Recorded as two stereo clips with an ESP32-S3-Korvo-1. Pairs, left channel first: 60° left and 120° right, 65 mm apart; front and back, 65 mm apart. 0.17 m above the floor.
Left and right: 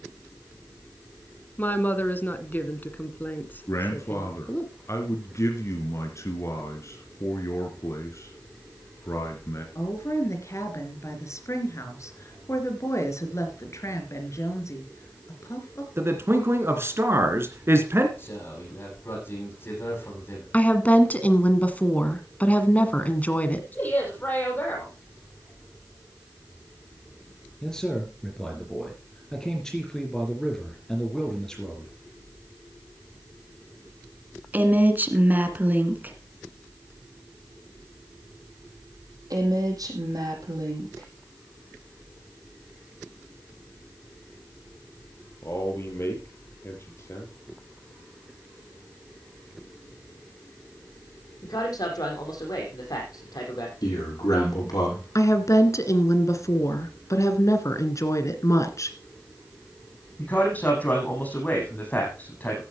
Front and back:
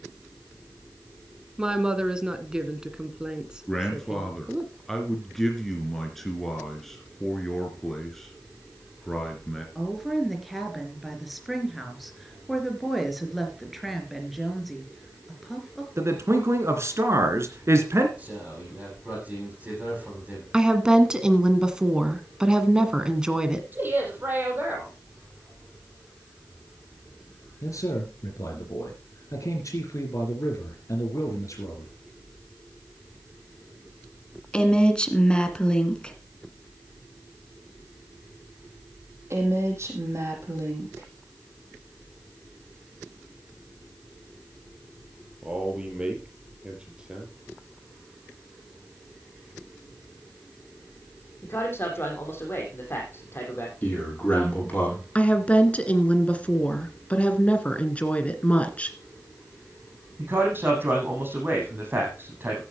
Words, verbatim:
My mother is not given to complaints. Grandfather, I would give you my two wives for your place, cried Mick. Over in the cabin by the spring house, where the boys had left the tramp and Jonesy, a puff of... The twinkling of stars is pen... So you have brought him thither from the... I have been to England before, but have never enjoyed it. She is a frail girl. Yes, sir, replied the boy. I came chiefly by the river and the wilderness road. Image map link. Image map link. All we make, can't you tell? He caught himself drawing almost away from the facts of typography. Here, Grandpapa. I have been to England before, but have never enjoyed it much. He caught himself drawing almost away from the facts of type.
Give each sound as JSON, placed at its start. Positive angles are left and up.
{"t": 1.6, "sound": "a woman speaking", "azimuth_deg": 110, "distance_m": 1.6}
{"t": 3.7, "sound": "a man speaking", "azimuth_deg": 85, "distance_m": 2.5}
{"t": 9.8, "sound": "a woman speaking", "azimuth_deg": 90, "distance_m": 3.0}
{"t": 16.0, "sound": "a man speaking", "azimuth_deg": -155, "distance_m": 2.5}
{"t": 18.2, "sound": "a man speaking", "azimuth_deg": 110, "distance_m": 9.5}
{"t": 20.5, "sound": "a woman speaking", "azimuth_deg": 110, "distance_m": 1.7}
{"t": 23.7, "sound": "a woman speaking", "azimuth_deg": 120, "distance_m": 7.0}
{"t": 27.6, "sound": "a man speaking", "azimuth_deg": -20, "distance_m": 3.0}
{"t": 34.5, "sound": "a woman speaking", "azimuth_deg": -70, "distance_m": 2.0}
{"t": 39.3, "sound": "a woman speaking", "azimuth_deg": -135, "distance_m": 5.5}
{"t": 45.4, "sound": "a man speaking", "azimuth_deg": 105, "distance_m": 4.0}
{"t": 51.4, "sound": "a man speaking", "azimuth_deg": 50, "distance_m": 6.0}
{"t": 53.8, "sound": "a man speaking", "azimuth_deg": 65, "distance_m": 9.0}
{"t": 55.1, "sound": "a woman speaking", "azimuth_deg": 60, "distance_m": 1.9}
{"t": 60.2, "sound": "a man speaking", "azimuth_deg": 125, "distance_m": 7.0}